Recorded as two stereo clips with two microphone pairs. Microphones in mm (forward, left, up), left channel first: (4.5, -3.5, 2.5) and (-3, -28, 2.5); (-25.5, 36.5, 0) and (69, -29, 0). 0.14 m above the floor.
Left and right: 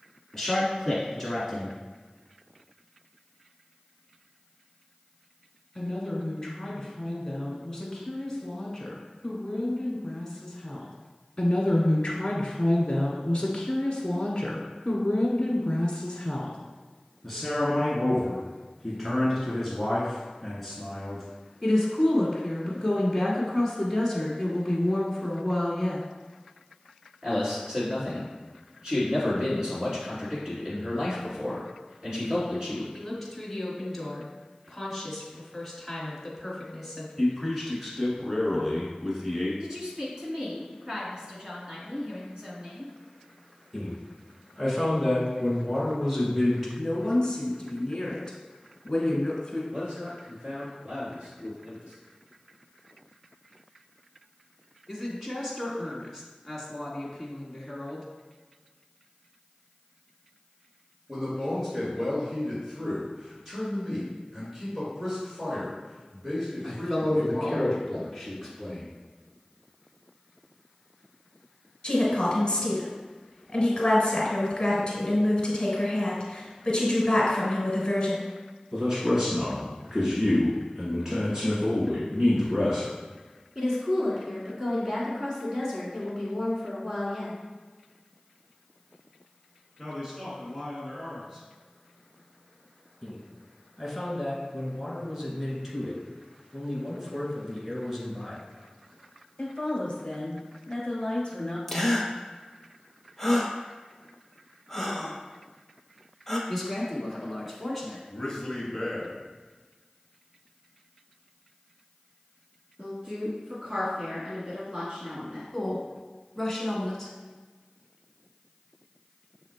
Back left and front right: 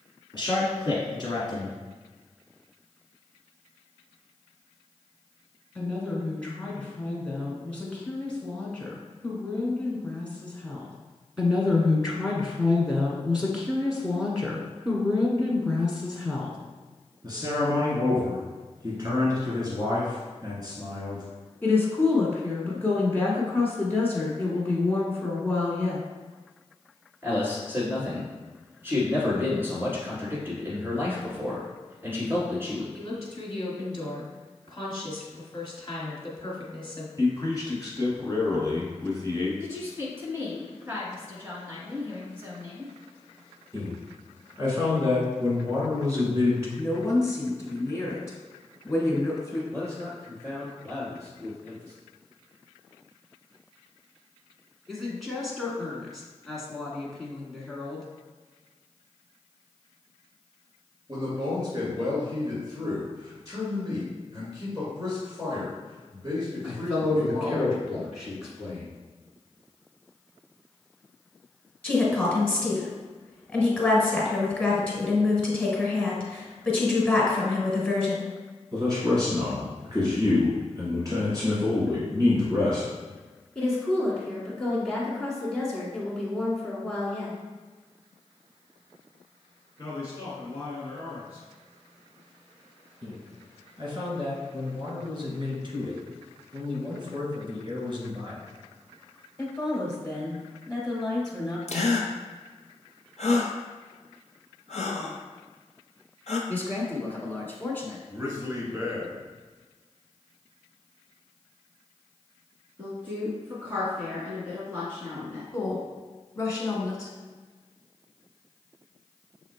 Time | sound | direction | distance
0.3 | a man speaking | 145° left | 1.4 m
5.8 | a woman speaking | 80° left | 1.2 m
11.4 | a woman speaking | 50° left | 1.2 m
17.2 | a man speaking | 25° right | 1.7 m
21.6 | a woman speaking | 170° right | 1.1 m
27.2 | a man speaking | 90° right | 2.0 m
32.9 | a woman speaking | 170° left | 1.4 m
37.2 | a man speaking | 175° left | 1.3 m
39.6 | a woman speaking | 90° right | 1.4 m
43.7 | a man speaking | 65° right | 1.5 m
46.8 | a woman speaking | 105° left | 1.2 m
49.7 | a man speaking | 90° right | 1.9 m
54.9 | a woman speaking | 125° right | 1.1 m
61.1 | a man speaking | 70° right | 1.9 m
66.6 | a man speaking | 105° right | 1.6 m
71.8 | a woman speaking | 80° left | 1.2 m
78.7 | a man speaking | 60° right | 1.6 m
83.5 | a woman speaking | 135° right | 1.6 m
89.8 | a man speaking | straight behind | 1.5 m
93.0 | a man speaking | 40° right | 1.4 m
99.4 | a woman speaking | 100° left | 1.1 m
101.7 | a gasp | 160° left | 0.8 m
106.5 | a man speaking | 170° right | 1.1 m
108.1 | a man speaking | 15° right | 1.3 m
112.8 | a woman speaking | 95° right | 1.3 m
115.5 | a woman speaking | 155° left | 1.2 m